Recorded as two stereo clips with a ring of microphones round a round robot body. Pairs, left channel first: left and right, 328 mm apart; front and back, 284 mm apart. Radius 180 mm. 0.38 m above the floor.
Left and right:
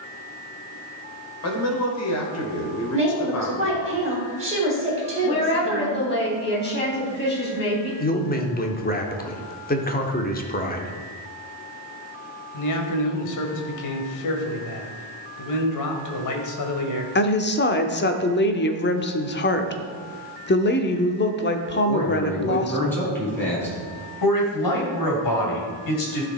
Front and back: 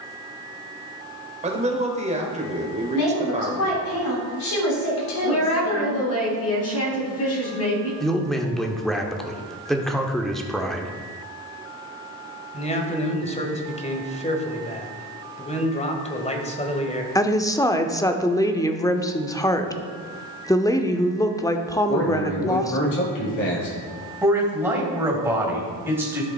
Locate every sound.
1.4 s a man speaking: 120° left, 2 m
2.9 s a woman speaking: 20° right, 2.5 m
5.2 s a woman speaking: 30° left, 4 m
8.0 s a man speaking: 90° left, 1.2 m
12.5 s a man speaking: 65° left, 1.8 m
17.1 s a woman speaking: 70° left, 0.9 m
21.9 s a man speaking: 5° left, 4.5 m
24.2 s a man speaking: 100° left, 3 m